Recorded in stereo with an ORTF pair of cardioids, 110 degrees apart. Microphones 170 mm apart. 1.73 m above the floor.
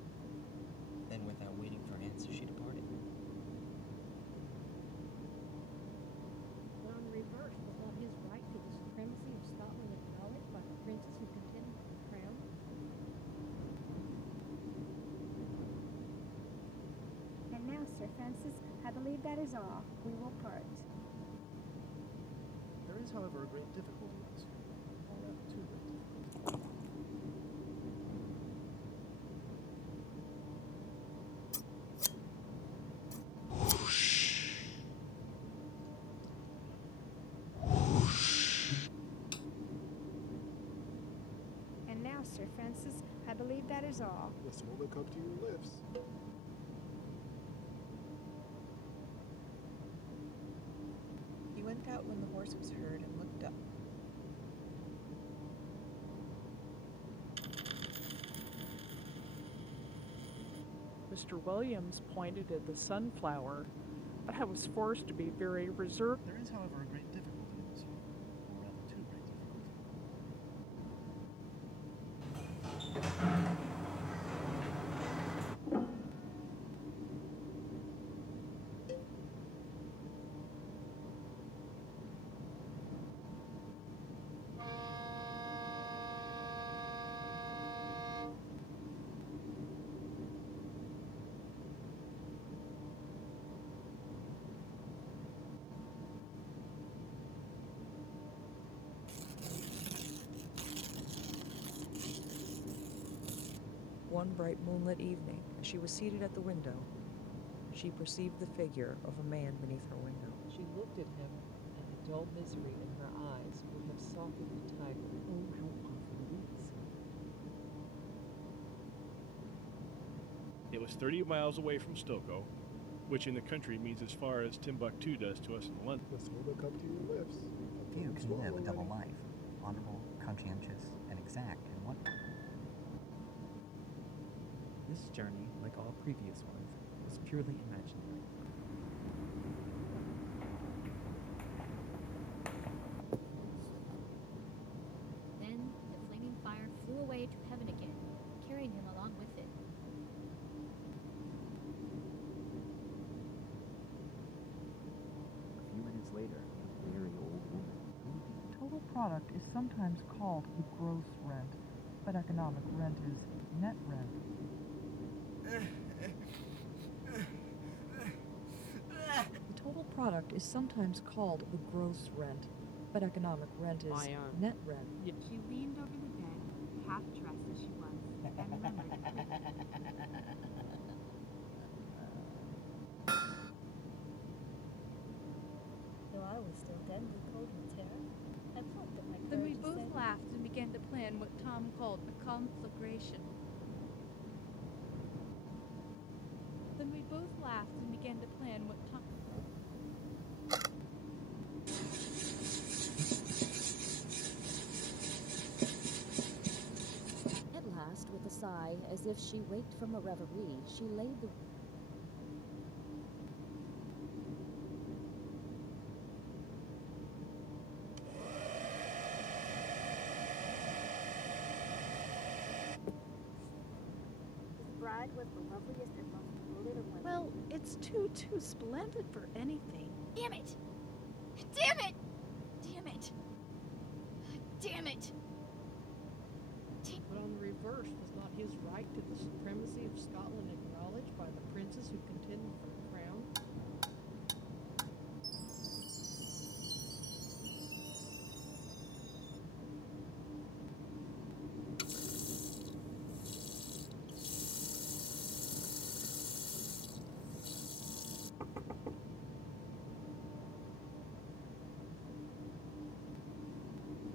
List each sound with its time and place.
1.1 s a man speaking: 40° left
6.8 s a woman speaking: 70° right
17.5 s a woman speaking: 15° right
22.9 s a man speaking: 30° right
26.3 s a splash: 15° left
31.5 s scissors: 20° left
33.5 s a whoosh: 45° left
39.3 s a snare drum: 30° left
41.9 s a woman speaking: 45° left
44.4 s a man speaking: 45° left
46.0 s a cowbell: 35° right
51.6 s a woman speaking: 65° right
57.4 s a dropped coin: 35° right
61.1 s a woman speaking: 10° right
66.3 s a man speaking: 60° right
72.2 s a sliding door: 5° right
75.7 s a piano: 10° left
78.9 s a cowbell: 55° left
84.6 s a violin: 25° right
99.1 s tearing paper: 35° right
104.1 s a woman speaking: 65° left
110.5 s a woman speaking: 40° right
115.3 s a woman speaking: 55° right
120.7 s a man speaking: 50° right
126.1 s a man speaking: 60° left
127.9 s a man speaking: 15° right
132.1 s a piano: 35° right
134.9 s a man speaking: 50° right
138.3 s footsteps: 5° left
143.1 s a finger snap: 25° right
145.4 s a woman speaking: 55° right
155.6 s a man speaking: 20° left
158.4 s a woman speaking: 10° left
165.4 s crying: 60° right
169.5 s a woman speaking: 50° right
173.9 s a man speaking: 65° left
175.2 s a woman speaking: 5° left
178.2 s laughter: 60° left
183.1 s hammering: 25° right
186.1 s a woman speaking: 35° left
189.3 s a woman speaking: 55° left
196.8 s a woman speaking: 35° left
199.1 s a camera shutter: 20° right
201.7 s scissors: 55° right
207.5 s a woman speaking: 25° right
218.0 s a hair dryer: 50° right
222.9 s a finger snap: 65° left
224.6 s a woman speaking: 15° left
227.0 s a woman speaking: straight ahead
230.2 s a shout: straight ahead
237.1 s a woman speaking: 50° right
243.3 s cutlery clinking: 20° right
245.2 s a chime: 25° right
251.8 s a running tap: 35° left
258.4 s knocking: 15° right